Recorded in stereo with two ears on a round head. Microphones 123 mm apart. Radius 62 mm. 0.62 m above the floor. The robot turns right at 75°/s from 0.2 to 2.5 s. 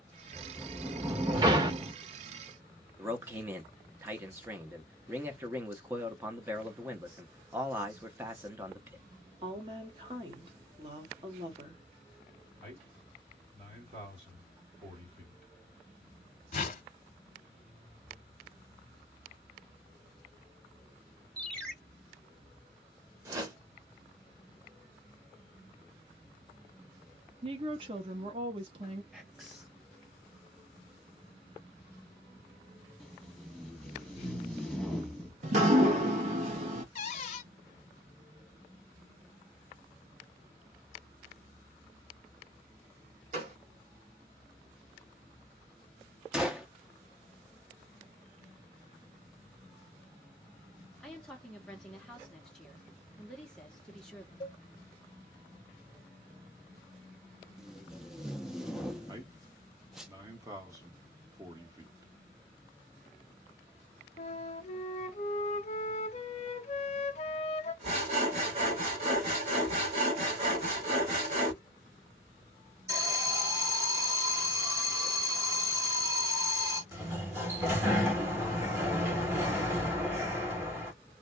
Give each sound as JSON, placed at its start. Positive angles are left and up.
{"t": 0.3, "sound": "a sliding door", "azimuth_deg": 180, "distance_m": 0.7}
{"t": 3.0, "sound": "a man speaking", "side_deg": -15, "distance_m": 0.7}
{"t": 9.4, "sound": "a woman speaking", "side_deg": -40, "distance_m": 1.4}
{"t": 12.6, "sound": "a man speaking", "side_deg": -50, "distance_m": 2.0}
{"t": 16.5, "sound": "a whoosh", "side_deg": 60, "distance_m": 0.7}
{"t": 21.4, "sound": "a ringtone", "side_deg": 5, "distance_m": 0.6}
{"t": 23.2, "sound": "a whoosh", "side_deg": -25, "distance_m": 0.7}
{"t": 27.4, "sound": "a woman speaking", "side_deg": -40, "distance_m": 0.7}
{"t": 29.1, "sound": "whispering", "side_deg": 0, "distance_m": 0.6}
{"t": 33.0, "sound": "tape being pulled", "side_deg": 0, "distance_m": 1.0}
{"t": 35.4, "sound": "dripping", "side_deg": -55, "distance_m": 0.8}
{"t": 37.0, "sound": "a cupboard door", "side_deg": 55, "distance_m": 0.5}
{"t": 43.3, "sound": "a gunshot", "side_deg": -55, "distance_m": 1.2}
{"t": 46.3, "sound": "a gunshot", "side_deg": -5, "distance_m": 0.7}
{"t": 51.0, "sound": "a woman speaking", "side_deg": 5, "distance_m": 0.8}
{"t": 54.4, "sound": "a cowbell", "side_deg": 35, "distance_m": 0.9}
{"t": 57.6, "sound": "tape being pulled", "side_deg": -5, "distance_m": 0.5}
{"t": 59.1, "sound": "a man speaking", "side_deg": -25, "distance_m": 1.1}
{"t": 64.2, "sound": "a flute", "side_deg": 50, "distance_m": 0.6}
{"t": 67.8, "sound": "sawing", "side_deg": -55, "distance_m": 1.9}
{"t": 72.9, "sound": "an alarm", "side_deg": -25, "distance_m": 1.9}
{"t": 76.9, "sound": "a sliding door", "side_deg": -20, "distance_m": 1.6}